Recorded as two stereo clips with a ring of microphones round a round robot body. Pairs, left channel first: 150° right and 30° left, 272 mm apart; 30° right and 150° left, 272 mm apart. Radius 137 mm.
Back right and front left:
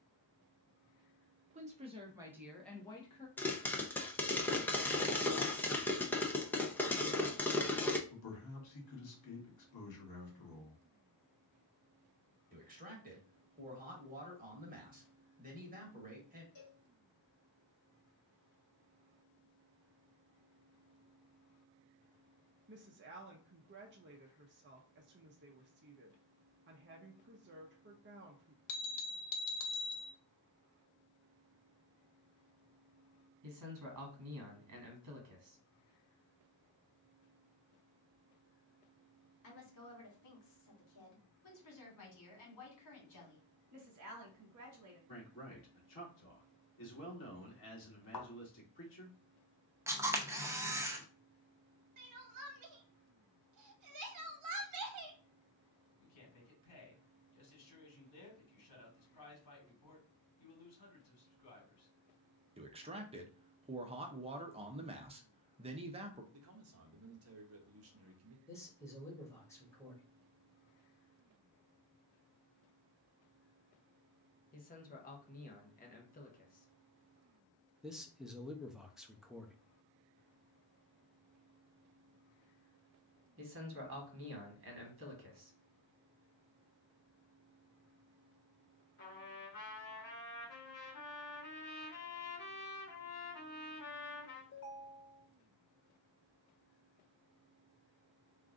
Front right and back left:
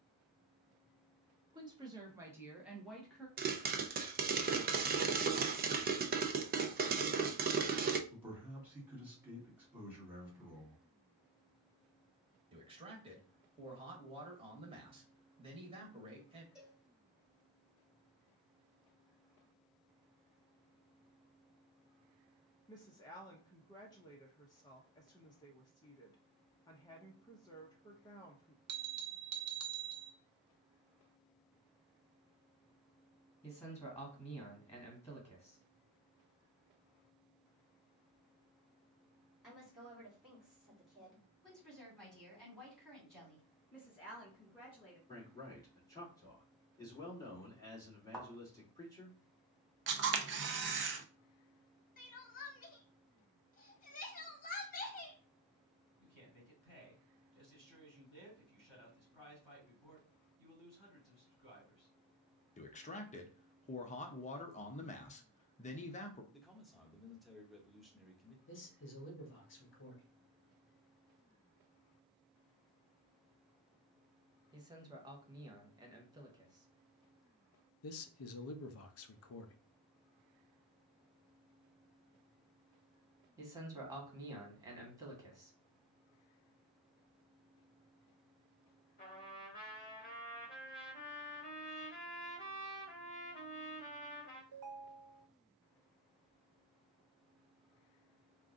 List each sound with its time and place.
1.5 s a woman speaking: 80° left, 1.2 m; by 3.3 s 110° right, 1.0 m
3.4 s a pop: 130° left, 0.5 m
8.1 s a man speaking: 125° right, 2 m
12.5 s a man speaking: 85° left, 1.3 m
16.6 s a cowbell: 120° right, 2.0 m
22.7 s a woman speaking: 35° left, 0.6 m
28.7 s a bell: 170° right, 0.8 m
33.4 s a man speaking: 50° left, 1.5 m
39.4 s a woman speaking: 120° right, 2.5 m
41.4 s a woman speaking: 120° right, 2.5 m
43.7 s a woman speaking: 40° left, 1.3 m
45.1 s a man speaking: 110° right, 2 m
48.1 s a thud: 120° right, 2 m
49.9 s a camera shutter: 110° left, 0.6 m
52.0 s crying: 30° left, 1.0 m
56.0 s a man speaking: 120° right, 2.5 m
62.6 s a man speaking: 10° right, 0.7 m
66.3 s a man speaking: 60° left, 1.0 m
68.5 s a man speaking: 70° right, 1.5 m
74.5 s a man speaking: 150° right, 1.0 m
77.8 s a man speaking: 60° right, 0.6 m
83.4 s a man speaking: 70° left, 1.3 m
89.0 s a trumpet: 95° right, 1.7 m
94.5 s a ringtone: 160° left, 1.1 m